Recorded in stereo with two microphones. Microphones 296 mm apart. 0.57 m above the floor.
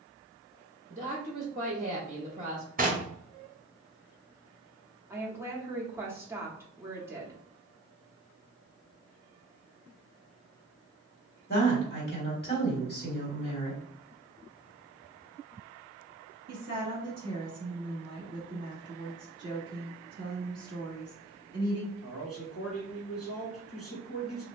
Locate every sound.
0.9 s a woman speaking: 30° right (ahead or behind), 0.8 m
2.8 s knocking: 30° right (ahead or behind), 0.6 m
5.1 s a woman speaking: 10° right (ahead or behind), 0.9 m
11.5 s a woman speaking: 30° left (ahead or behind), 1.9 m
16.5 s a woman speaking: 40° right (ahead or behind), 1.0 m
22.0 s a man speaking: 50° left (ahead or behind), 1.6 m